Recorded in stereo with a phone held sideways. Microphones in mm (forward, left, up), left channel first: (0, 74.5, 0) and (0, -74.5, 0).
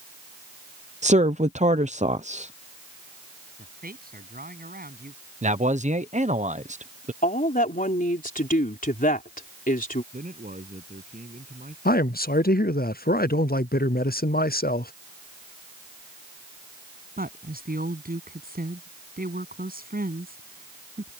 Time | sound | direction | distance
1.0 | a woman speaking | 50° right (ahead or behind) | ?
3.6 | a man speaking | 70° right (ahead or behind) | ?
5.4 | a man speaking | 50° right (ahead or behind) | ?
7.2 | a woman speaking | 60° left (ahead or behind) | ?
10.1 | a man speaking | 60° right (ahead or behind) | ?
11.8 | a man speaking | 70° left (ahead or behind) | ?
17.2 | a woman speaking | 70° right (ahead or behind) | ?